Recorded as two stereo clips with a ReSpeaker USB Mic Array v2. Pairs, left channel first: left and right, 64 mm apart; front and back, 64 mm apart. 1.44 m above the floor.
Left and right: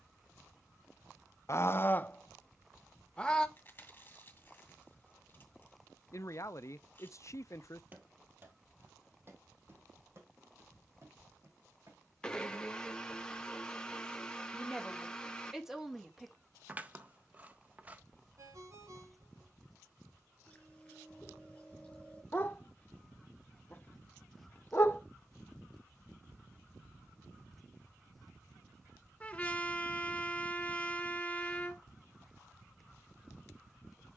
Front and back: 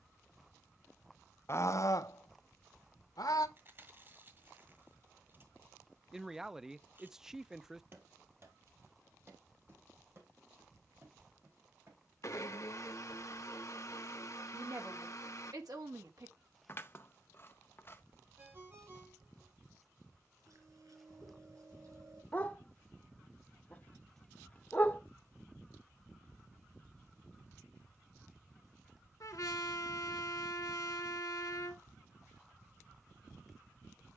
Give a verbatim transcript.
Ah! Ah! In reality, its chief interest You never would. It's only a pickle.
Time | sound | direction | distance
1.5 | a scream | 45° left | 0.5 m
3.6 | chewing | 140° left | 1.9 m
6.1 | a man speaking | 100° left | 0.5 m
7.9 | running footsteps | 145° right | 2 m
12.2 | a blender | 15° left | 1.0 m
14.5 | a woman speaking | 175° right | 2.5 m
16.7 | scissors | 35° right | 0.8 m
18.4 | a ringtone | 125° right | 4 m
20.5 | chewing | 160° left | 4.5 m
22.3 | a dog barking | 50° left | 1.1 m
29.2 | a trumpet | 20° left | 1.9 m